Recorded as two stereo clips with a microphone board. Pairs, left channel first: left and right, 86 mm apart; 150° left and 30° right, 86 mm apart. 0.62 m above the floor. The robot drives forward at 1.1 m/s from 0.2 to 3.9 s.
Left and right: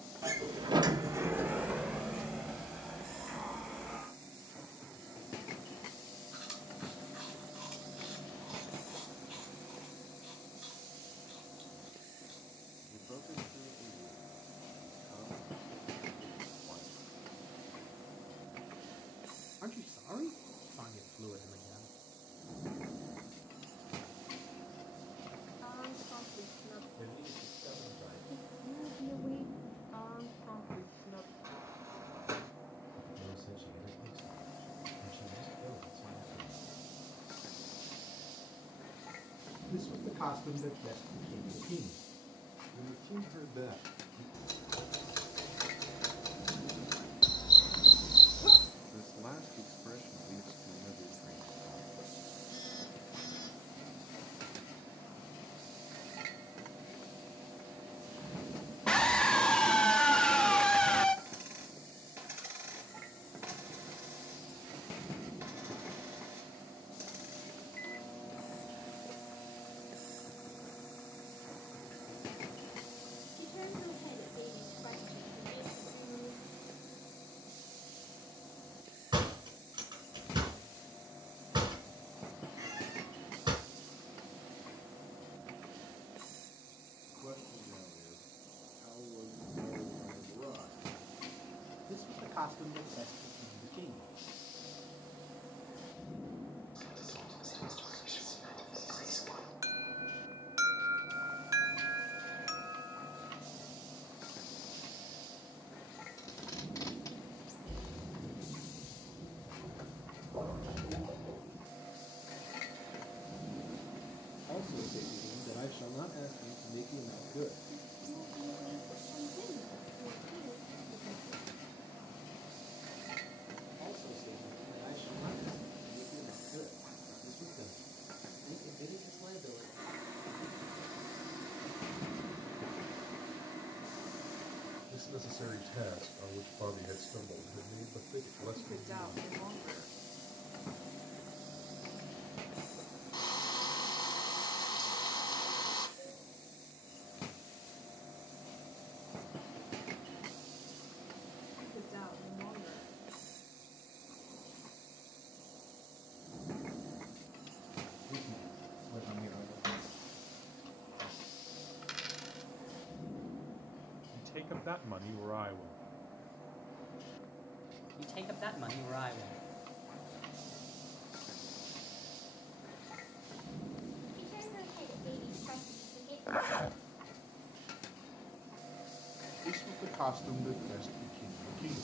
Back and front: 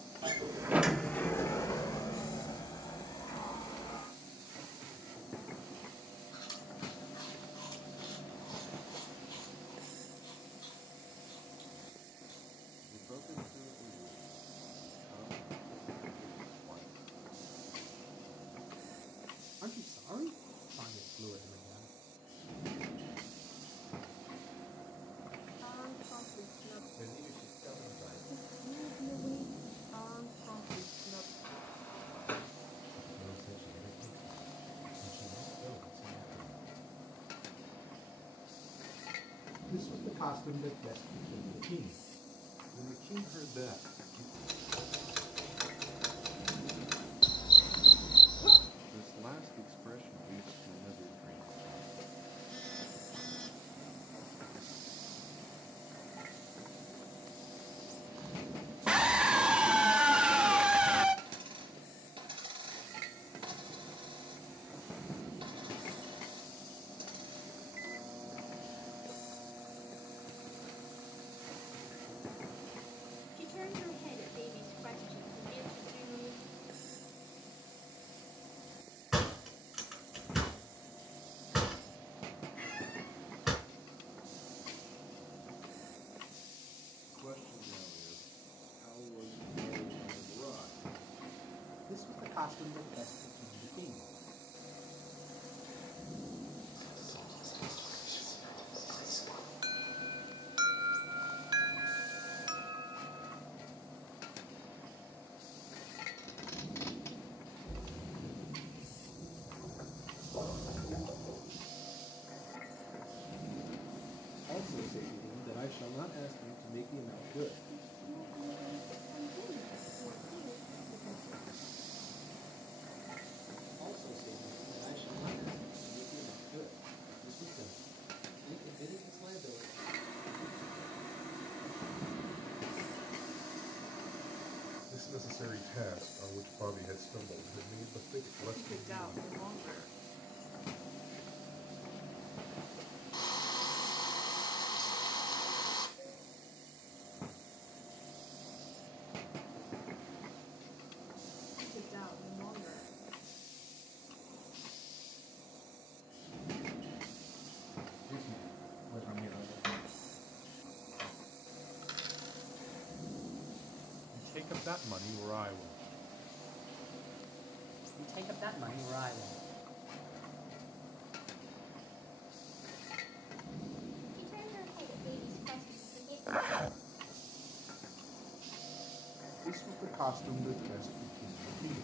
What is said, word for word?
Aren't you sorry? Fine, it flew at him again. Arm conflict snub. Move your way. Arm conflict snub. Mary said she never takes her, and she must go and see her friends. This was the costume that best became the king. When the king heard that, this last expression leads to another dream. She turned her head at Davy's questions and answered dreamily, The question now is, how will you know when I have arrived? This was the costume that best became the king. Also say to him that I shall not ask him to make the amount good. Just move your weight, and then he will clear with a breeze. Also say to him that I shall not ask him to make the amount good. This was done, and admitting his liability, this necessary task on which Bobby had stumbled had made the thicket less He could doubt no longer. He could doubt no longer. This man was Ramiro. You take up that money or I will. You take up that money or I will. She turned her head at Davy's questions and answered. This was the costume that best became the king.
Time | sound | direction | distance
0.2 | a sliding door | 40° right | 0.7 m
6.3 | chewing | 170° right | 3.5 m
12.8 | a man speaking | 5° right | 1.1 m
19.6 | a man speaking | 20° right | 0.9 m
25.6 | a woman speaking | 145° left | 1.1 m
27.0 | a man speaking | 120° right | 2.5 m
28.3 | a woman speaking | 175° left | 0.5 m
29.9 | a woman speaking | 110° left | 0.8 m
31.4 | a sliding door | 145° right | 1.6 m
33.0 | a man speaking | 90° right | 3.5 m
39.7 | a man speaking | straight behind | 5 m
42.7 | a man speaking | 100° right | 1.9 m
44.3 | ticking | 55° left | 2.5 m
47.2 | a dog barking | 125° left | 0.5 m
48.9 | a man speaking | 25° left | 0.8 m
52.5 | a phone buzzing | 75° left | 1.2 m
58.9 | a scream | 25° left | 0.7 m
61.2 | a dropped coin | 30° right | 2.5 m
67.7 | a microwave | 25° left | 0.8 m
73.3 | a woman speaking | 55° left | 1.7 m
79.1 | a door slam | 120° right | 4.5 m
82.5 | a squeak | 135° right | 2.5 m
87.1 | a man speaking | 135° right | 5 m
91.9 | a man speaking | 50° right | 1.3 m
96.8 | whispering | 170° left | 1.6 m
99.6 | an alarm | 50° right | 0.7 m
106.2 | tape being pulled | 110° left | 1.4 m
107.7 | a splash | 155° right | 6.5 m
114.5 | a man speaking | 100° left | 0.9 m
117.7 | a woman speaking | 170° right | 6 m
123.8 | a man speaking | 50° right | 3.5 m
129.8 | boiling | 150° right | 4.5 m
134.9 | a man speaking | 85° right | 2.0 m
138.6 | a woman speaking | 115° right | 1.1 m
143.1 | frying | 120° left | 1.4 m
146.0 | a cowbell | 105° left | 1.7 m
151.6 | a woman speaking | 120° left | 1.1 m
158.1 | a man speaking | 135° right | 5.5 m
159.6 | a door slam | 130° right | 2.5 m
161.8 | a dropped coin | 5° right | 0.8 m
164.1 | a man speaking | 70° right | 0.7 m
168.0 | a man speaking | 15° left | 1.4 m
174.1 | a woman speaking | 30° left | 2.5 m
176.3 | a zipper | 35° left | 0.5 m
179.4 | a man speaking | 15° right | 1.3 m